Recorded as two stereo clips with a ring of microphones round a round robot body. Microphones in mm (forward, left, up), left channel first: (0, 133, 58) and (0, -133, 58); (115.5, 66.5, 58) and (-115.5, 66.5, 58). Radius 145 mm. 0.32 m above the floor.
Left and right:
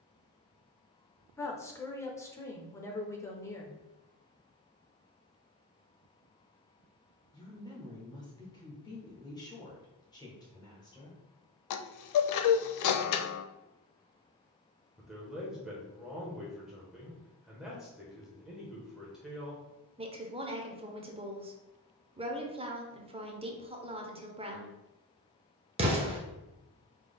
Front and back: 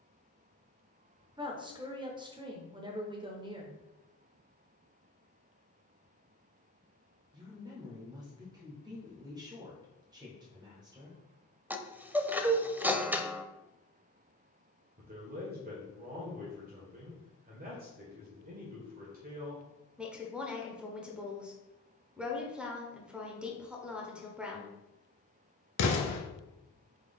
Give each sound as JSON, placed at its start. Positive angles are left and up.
{"t": 1.4, "sound": "a woman speaking", "azimuth_deg": 150, "distance_m": 0.9}
{"t": 7.3, "sound": "a woman speaking", "azimuth_deg": 140, "distance_m": 1.1}
{"t": 11.7, "sound": "a chime", "azimuth_deg": 95, "distance_m": 0.5}
{"t": 15.0, "sound": "a man speaking", "azimuth_deg": -175, "distance_m": 1.1}
{"t": 20.0, "sound": "a woman speaking", "azimuth_deg": -100, "distance_m": 0.8}
{"t": 25.8, "sound": "an explosion", "azimuth_deg": -20, "distance_m": 1.0}